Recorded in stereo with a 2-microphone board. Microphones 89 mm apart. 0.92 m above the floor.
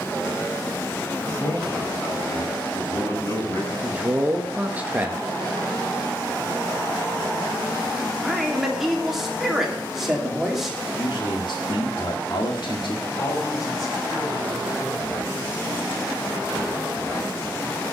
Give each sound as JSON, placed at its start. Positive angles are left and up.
{"t": 1.2, "sound": "a man speaking", "side_deg": 30, "distance_m": 6.0}
{"t": 3.8, "sound": "a man speaking", "side_deg": -15, "distance_m": 1.3}
{"t": 8.2, "sound": "a man speaking", "side_deg": 0, "distance_m": 3.0}
{"t": 11.0, "sound": "a man speaking", "side_deg": 60, "distance_m": 1.7}
{"t": 13.2, "sound": "a man speaking", "side_deg": 45, "distance_m": 5.5}